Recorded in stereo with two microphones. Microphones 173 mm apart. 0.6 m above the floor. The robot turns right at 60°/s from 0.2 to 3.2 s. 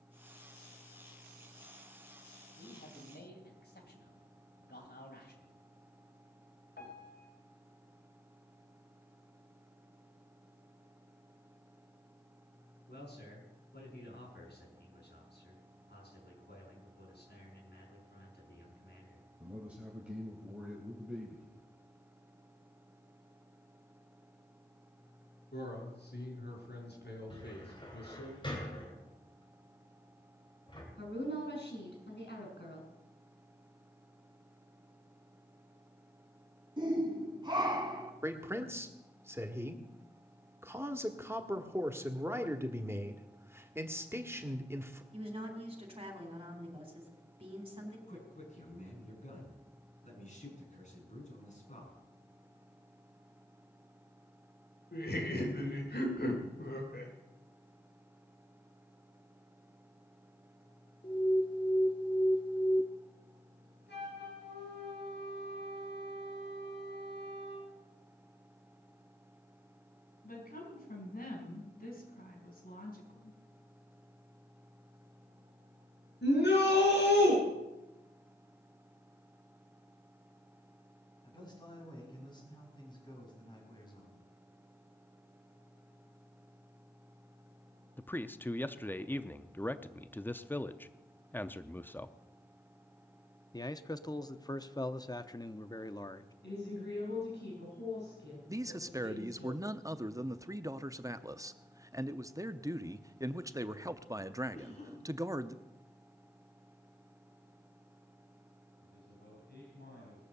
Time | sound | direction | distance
2.6 | a man speaking | 65° left | 3.5 m
6.8 | a piano | 70° left (ahead or behind) | 3 m
12.9 | a man speaking | 75° left (ahead or behind) | 6.5 m
19.4 | a man speaking | 5° right (ahead or behind) | 3 m
25.5 | a man speaking | 80° left | 6 m
27.3 | a cupboard door | 30° left (ahead or behind) | 3.5 m
31.0 | a woman speaking | 80° left | 7 m
36.8 | a shout | 25° right (ahead or behind) | 1.9 m
38.2 | a man speaking | 15° right (ahead or behind) | 1.4 m
45.1 | a woman speaking | 30° right (ahead or behind) | 4 m
48.1 | a man speaking | 45° left (ahead or behind) | 5.5 m
54.9 | laughter | 70° left (ahead or behind) | 2.5 m
61.0 | an alarm | 30° left (ahead or behind) | 0.6 m
63.9 | a flute | 85° left | 7.5 m
70.2 | a woman speaking | 60° left (ahead or behind) | 4.5 m
76.2 | a shout | 85° left | 7.5 m
81.2 | a man speaking | 25° left (ahead or behind) | 5.5 m
88.0 | a man speaking | 10° left (ahead or behind) | 0.6 m
93.5 | a man speaking | 25° left (ahead or behind) | 0.7 m
96.4 | a woman speaking | 80° left | 7.5 m
98.5 | a man speaking | 20° right (ahead or behind) | 0.6 m
104.5 | a cough | 45° left (ahead or behind) | 7.5 m
108.8 | a man speaking | 75° left (ahead or behind) | 4.5 m